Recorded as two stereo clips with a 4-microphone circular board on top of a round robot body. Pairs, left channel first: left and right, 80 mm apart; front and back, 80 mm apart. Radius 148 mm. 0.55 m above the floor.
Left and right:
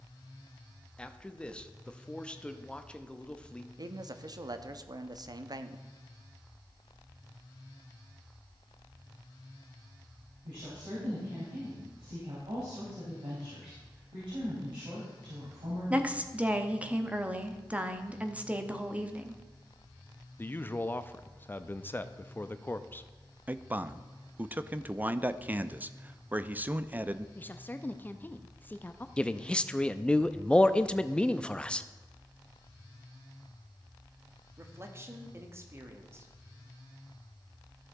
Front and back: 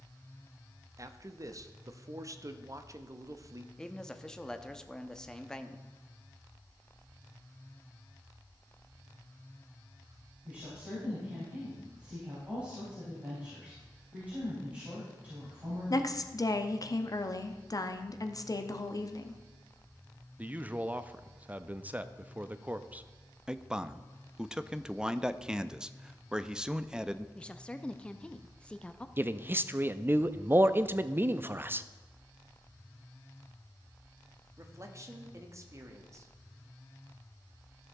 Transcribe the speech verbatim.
After this, the four stood watching the little fleet. Even his official letters were in the same vein. We shall serve in the campaign, seek out all sorts of adventures, return, in short, to our former... Next day he came early, dined, and stayed the whole evening. The usual offerings had been set before the corpse. Ike Bonham, who took him to Wyandotte, Kansas, where he soon added, We shall serve in a campaign, seek out all... giving history a new and more intimate meaning for us. Reflection and experience.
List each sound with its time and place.
1.0 s a man speaking: 160° left, 0.9 m
3.8 s a man speaking: 80° right, 0.8 m
10.4 s a woman speaking: 110° right, 4 m
15.9 s a woman speaking: 20° right, 1.0 m
20.4 s a man speaking: 125° left, 0.7 m
23.5 s a man speaking: 115° right, 0.6 m
27.4 s a woman speaking: 60° left, 0.7 m
29.2 s a man speaking: 155° left, 0.6 m
34.6 s a man speaking: 140° right, 1.6 m